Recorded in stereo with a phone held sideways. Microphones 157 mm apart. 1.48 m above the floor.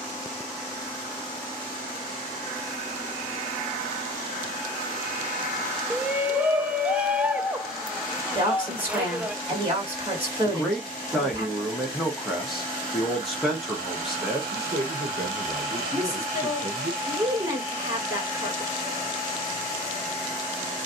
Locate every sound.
5.9 s a shout: 5° right (ahead or behind), 0.7 m
8.3 s a woman speaking: 20° right (ahead or behind), 2.5 m
10.4 s a man speaking: centre (ahead or behind), 1.0 m
14.5 s a man speaking: 75° right (ahead or behind), 1.0 m
15.9 s a woman speaking: 20° right (ahead or behind), 2 m